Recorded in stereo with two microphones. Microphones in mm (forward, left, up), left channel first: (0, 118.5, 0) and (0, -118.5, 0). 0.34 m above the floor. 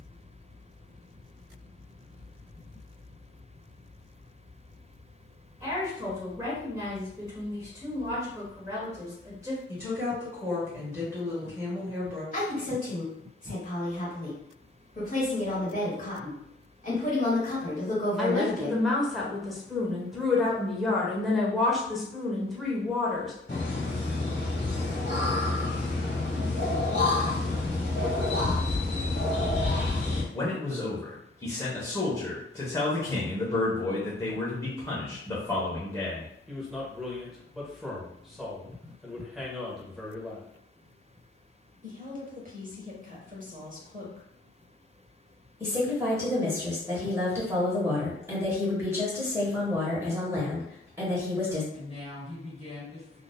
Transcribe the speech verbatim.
Aristotle recognizes between these two logical correlatives a difference. He took out the cork and dipped a little camel hair brush. I think so too, said Polly happily, replacing it on the bed of cotton and putting on the cover to look over I lifted again. the mouse out with the spoon and threw it out in the yard, and then I washed the spoon in three waters. When it was over, he sent a soldier to tell the king and the bird boy that they were to be punished the following day. He was not brilliant, but firm, solemn, and would hang on to the very lad. He held up the piece he had cut from Saul's cloak. He signified to the mistress that he loved to follow the water, and that he would be just as safe on water as on land, and that he was distant. And now he began to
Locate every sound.
5.6 s a woman speaking: 15° right (ahead or behind), 1.4 m
9.7 s a woman speaking: 10° right (ahead or behind), 1.5 m
12.3 s a woman speaking: 35° left (ahead or behind), 1.5 m
18.2 s a woman speaking: centre (ahead or behind), 0.8 m
23.5 s laughter: 40° left (ahead or behind), 1.2 m
30.3 s a man speaking: 15° left (ahead or behind), 0.8 m
36.5 s a man speaking: centre (ahead or behind), 1.0 m
41.8 s a woman speaking: 35° right (ahead or behind), 1.0 m
45.6 s a woman speaking: 10° right (ahead or behind), 1.4 m
51.7 s a woman speaking: 25° left (ahead or behind), 1.8 m